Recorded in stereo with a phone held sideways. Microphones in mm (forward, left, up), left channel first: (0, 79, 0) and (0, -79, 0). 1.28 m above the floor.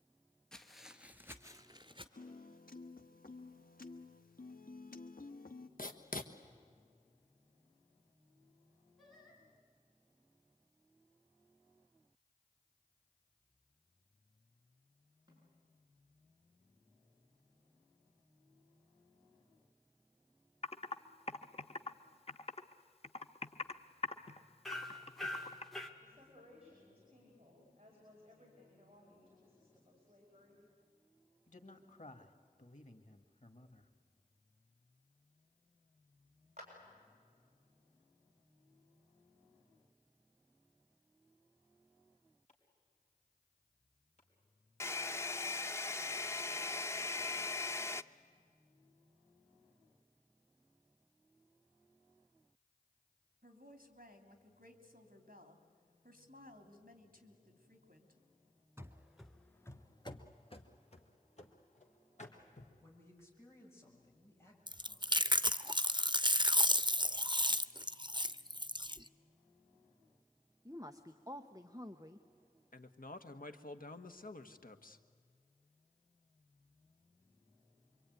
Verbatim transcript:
Did not cry, believing him her mother. Her voice rang like a great silver bell. Her smile was many-toothed and frequent. When we experience something, we act upon it. You must be awfully hungry. And if not, I might fall down the cellar steps.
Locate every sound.
0.5 s footsteps: 5° left (ahead or behind), 1.5 m; by 2.0 s 35° right (ahead or behind), 1.4 m
2.1 s a piano: 70° left (ahead or behind), 1.2 m
5.8 s writing: 65° left (ahead or behind), 1.3 m
9.0 s singing: centre (ahead or behind), 6 m
15.3 s a snare drum: 25° right (ahead or behind), 9 m
20.6 s typing on a keyboard: 40° left (ahead or behind), 1.0 m
24.6 s hammering: centre (ahead or behind), 1.9 m
26.0 s a woman speaking: 40° right (ahead or behind), 5.5 m
31.5 s a man speaking: 55° left (ahead or behind), 2.0 m
36.6 s a clap: 50° right (ahead or behind), 7.5 m
42.5 s chopping: 50° left (ahead or behind), 5 m
44.8 s a hair dryer: 20° left (ahead or behind), 0.6 m
53.4 s a woman speaking: 70° right (ahead or behind), 3 m
58.8 s running footsteps: 15° right (ahead or behind), 1.4 m; by 62.7 s 50° left (ahead or behind), 3.5 m
62.8 s a man speaking: 15° left (ahead or behind), 6.5 m
64.7 s chewing: 30° right (ahead or behind), 0.6 m
70.7 s a woman speaking: 25° right (ahead or behind), 0.9 m
72.7 s a man speaking: 70° left (ahead or behind), 1.4 m